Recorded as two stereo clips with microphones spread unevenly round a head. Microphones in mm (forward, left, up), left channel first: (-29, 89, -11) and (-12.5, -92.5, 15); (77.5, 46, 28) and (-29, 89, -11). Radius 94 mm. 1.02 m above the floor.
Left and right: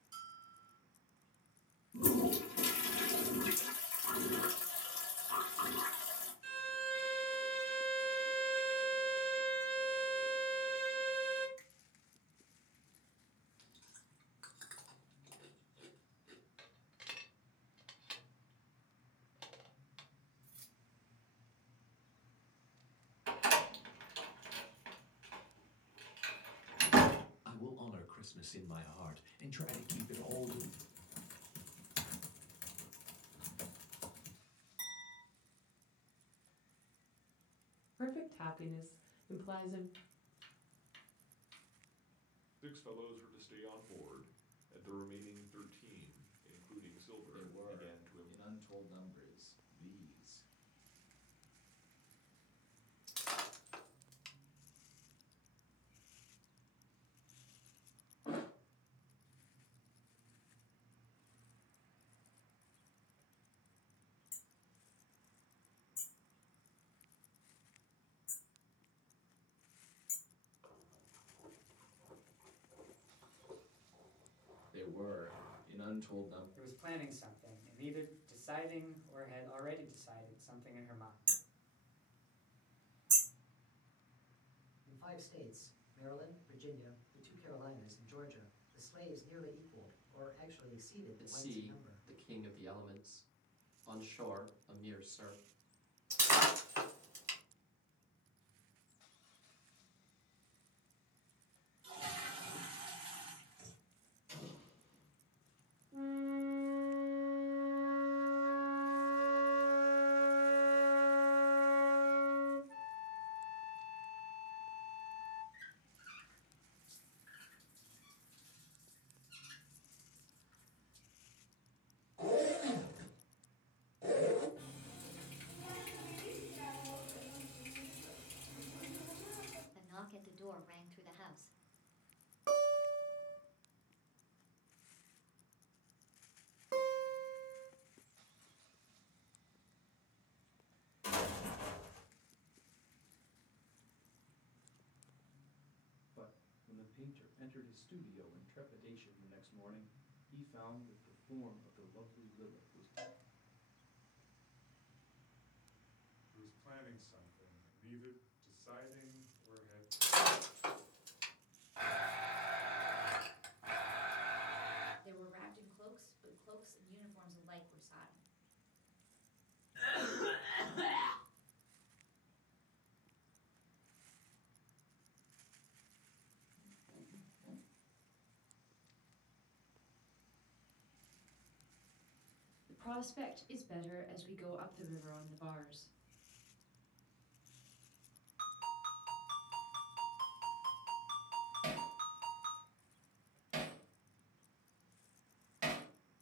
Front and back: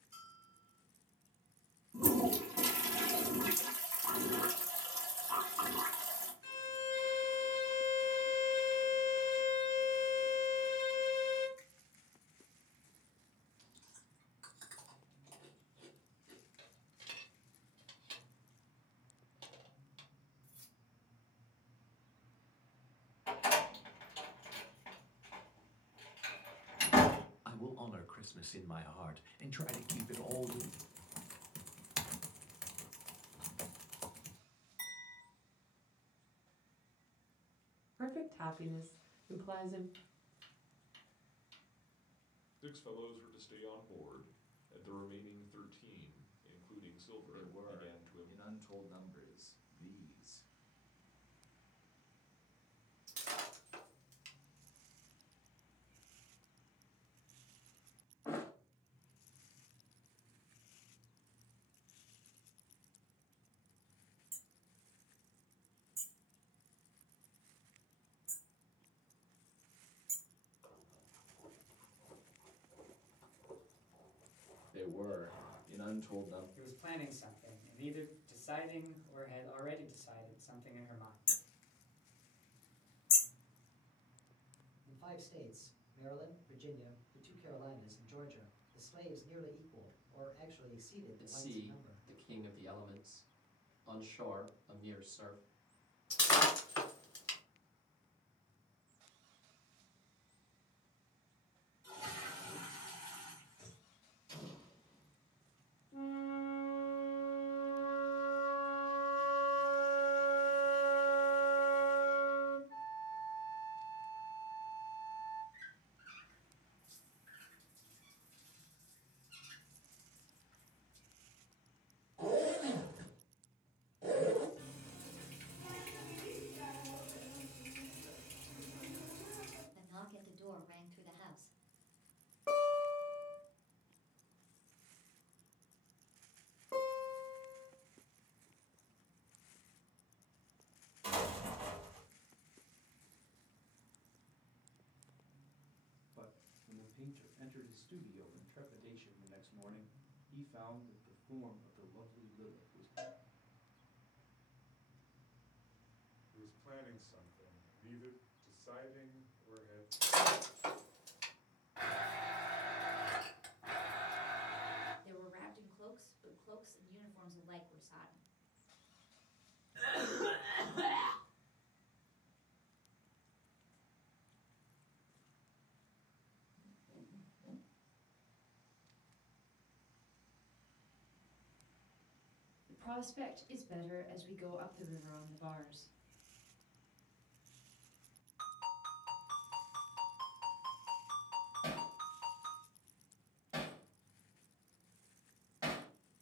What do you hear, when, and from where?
0.1 s a bell: 155° right, 0.6 m
1.9 s a toilet flushing: 85° left, 1.0 m
6.4 s a violin: 45° right, 0.5 m
11.6 s a finger snap: 140° right, 1.4 m
13.6 s chewing: 160° right, 1.0 m
16.6 s a dropped coin: 150° right, 0.5 m
20.4 s keys jangling: 120° right, 1.1 m
23.3 s a door slam: 105° right, 0.9 m
27.4 s a man speaking: 65° left, 0.7 m
29.6 s typing on a keyboard: 80° left, 0.7 m
34.8 s a clink: 145° right, 1.2 m
38.0 s a woman speaking: 140° left, 0.6 m
39.9 s footsteps: 25° right, 1.0 m; by 41.7 s 170° right, 1.2 m
42.6 s a man speaking: straight ahead, 0.6 m
47.3 s a man speaking: 55° left, 0.8 m
53.1 s breaking glass: 170° right, 0.6 m
58.2 s a thud: 25° left, 0.6 m
64.3 s hammering: 115° left, 1.1 m
70.6 s breathing: 25° right, 0.9 m
74.7 s a man speaking: 150° right, 1.4 m
76.6 s a man speaking: 25° right, 0.9 m
81.3 s hammering: 30° right, 0.7 m
84.9 s a man speaking: 175° left, 2 m
91.2 s a man speaking: 170° right, 1.4 m
96.1 s breaking glass: 40° right, 1.0 m
101.8 s a toilet flushing: 120° right, 0.7 m
104.3 s an explosion: 165° right, 1.8 m
105.9 s a flute: 30° right, 0.7 m
112.7 s a flute: 170° right, 1.4 m
115.5 s a squeak: 170° left, 1.9 m
122.2 s a zipper: 160° right, 1.9 m
124.6 s a running tap: 175° left, 1.5 m
129.8 s a woman speaking: 175° right, 0.8 m
132.5 s a guitar: 110° right, 0.7 m
136.7 s a guitar: 90° right, 0.5 m
141.0 s an explosion: 145° left, 1.2 m
146.2 s a man speaking: 140° left, 0.6 m
153.0 s a cowbell: 85° right, 0.7 m
156.3 s a man speaking: straight behind, 1.8 m
159.9 s breaking glass: 145° right, 1.8 m
161.8 s a blender: 85° right, 1.0 m
165.0 s a woman speaking: 145° right, 1.6 m
169.8 s a cough: 115° left, 0.6 m
176.6 s a whoosh: 20° right, 1.0 m
182.7 s a woman speaking: straight behind, 1.4 m
188.4 s a ringtone: 125° right, 1.6 m
191.6 s hammering: 135° right, 0.7 m